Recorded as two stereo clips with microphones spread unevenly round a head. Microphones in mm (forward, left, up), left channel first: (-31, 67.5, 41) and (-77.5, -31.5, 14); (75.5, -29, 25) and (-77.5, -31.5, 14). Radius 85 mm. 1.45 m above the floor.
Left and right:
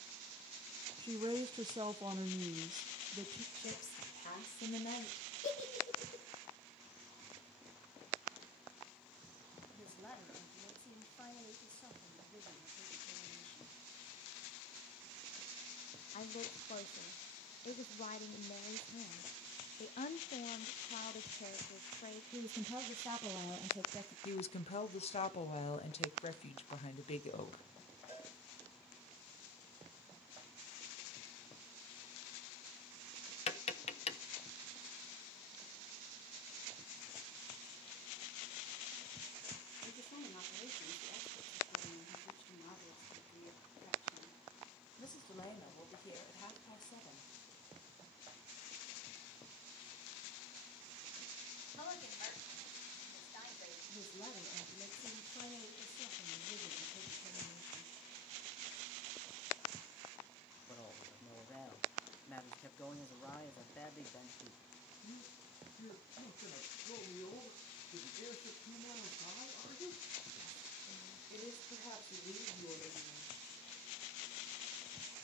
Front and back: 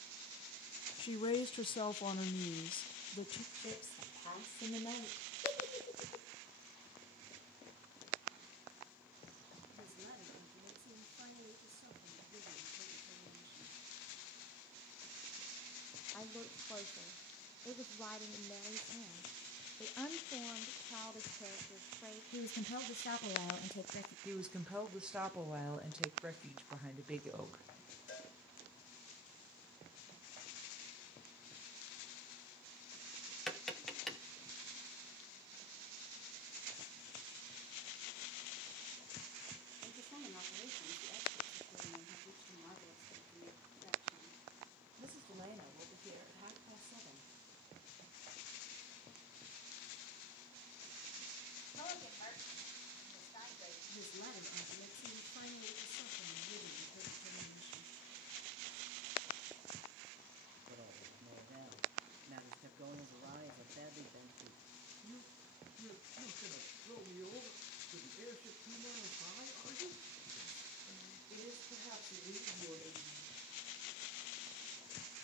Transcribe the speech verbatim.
She raised herself on her knees. The two ships had passed in the night. This latter argument seemed finally to soften the vision of her determination. I looked closer. It was writing in Mary's hand. The unformed, childish characters prayed. He was compelled to stop a while and take refuge. He was compelled to stop a while and take refuge behind a big oak. Missus Delano will be here at half past seven. Go and get her. His latter argument seemed finally to soften the vision of her determination. But all was of no avail. Matters kept going as awry as a badly bent boot. You, you're, you're gonna throw me over to the airship two miles high, are you? It is perhaps a lead of your ignorance.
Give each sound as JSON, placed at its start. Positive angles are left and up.
{"t": 1.0, "sound": "a woman speaking", "azimuth_deg": -45, "distance_m": 0.5}
{"t": 3.5, "sound": "a woman speaking", "azimuth_deg": 65, "distance_m": 2.5}
{"t": 5.4, "sound": "a giggle", "azimuth_deg": 75, "distance_m": 2.5}
{"t": 9.7, "sound": "a woman speaking", "azimuth_deg": 140, "distance_m": 2.0}
{"t": 16.1, "sound": "a woman speaking", "azimuth_deg": 85, "distance_m": 0.6}
{"t": 22.3, "sound": "a woman speaking", "azimuth_deg": -15, "distance_m": 0.9}
{"t": 24.2, "sound": "a woman speaking", "azimuth_deg": 100, "distance_m": 0.9}
{"t": 28.1, "sound": "a cowbell", "azimuth_deg": 15, "distance_m": 2.5}
{"t": 33.5, "sound": "tapping", "azimuth_deg": 90, "distance_m": 0.9}
{"t": 39.8, "sound": "a woman speaking", "azimuth_deg": 95, "distance_m": 3.0}
{"t": 45.0, "sound": "a woman speaking", "azimuth_deg": 120, "distance_m": 1.9}
{"t": 51.8, "sound": "a woman speaking", "azimuth_deg": 70, "distance_m": 7.0}
{"t": 53.9, "sound": "a woman speaking", "azimuth_deg": -5, "distance_m": 2.0}
{"t": 60.7, "sound": "a man speaking", "azimuth_deg": 140, "distance_m": 1.4}
{"t": 65.0, "sound": "a man speaking", "azimuth_deg": 95, "distance_m": 2.0}
{"t": 71.3, "sound": "a woman speaking", "azimuth_deg": 95, "distance_m": 3.5}